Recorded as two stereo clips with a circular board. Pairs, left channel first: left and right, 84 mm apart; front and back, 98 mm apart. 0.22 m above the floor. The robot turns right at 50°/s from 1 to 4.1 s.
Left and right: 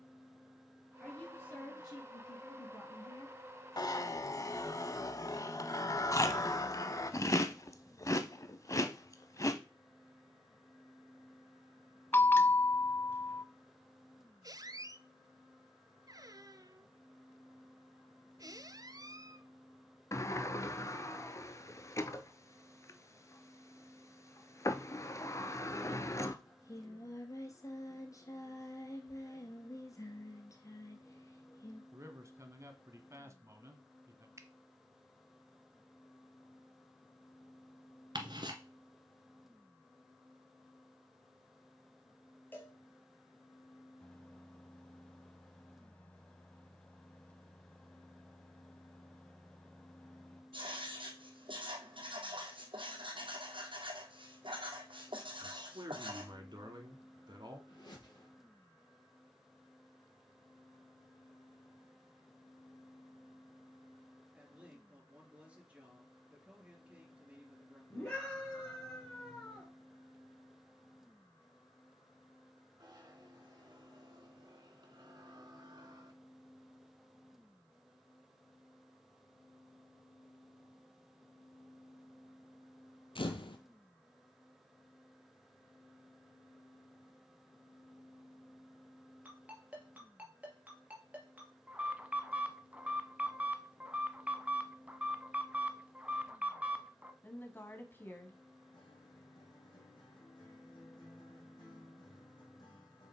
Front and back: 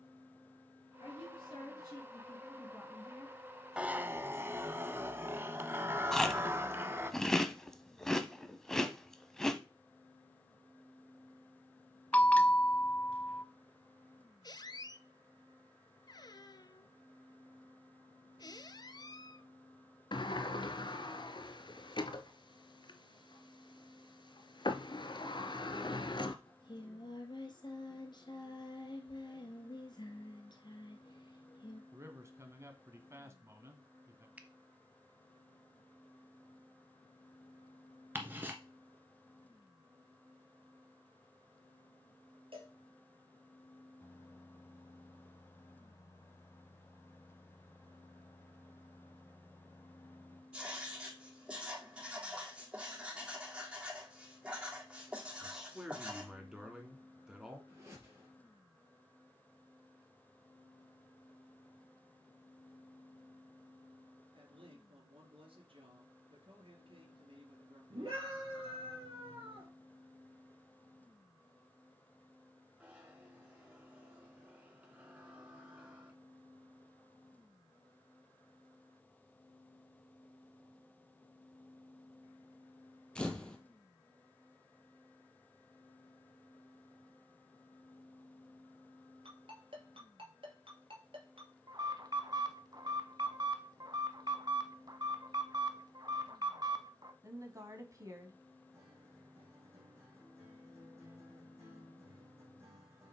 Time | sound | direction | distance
1.0 | a woman speaking | 10° left | 5.5 m
3.8 | a zipper | 105° left | 0.8 m
6.1 | chewing | 80° left | 0.8 m
12.1 | a bell | 60° left | 0.6 m
14.4 | a squeak | 45° right | 0.6 m
20.1 | a sliding door | 35° left | 0.8 m
26.5 | singing | 40° left | 1.8 m
31.9 | a man speaking | 130° right | 1.5 m
34.4 | a finger snap | 115° right | 1.0 m
38.1 | ticking | 110° right | 1.6 m
42.5 | a cowbell | 155° left | 2.5 m
44.0 | a microwave | 30° left | 0.8 m
50.5 | writing | 100° right | 2.5 m
55.4 | a man speaking | 100° right | 2.5 m
57.7 | a whoosh | 120° left | 4.5 m
64.3 | a man speaking | 165° right | 3 m
67.9 | a scream | 150° left | 4 m
72.8 | a zipper | 110° right | 2.5 m
83.2 | a camera shutter | 80° left | 1.2 m
89.2 | a ringtone | 160° right | 3 m
91.7 | an alarm | 155° right | 1.0 m
97.2 | a woman speaking | 145° left | 1.9 m
98.7 | a guitar | 120° left | 4.5 m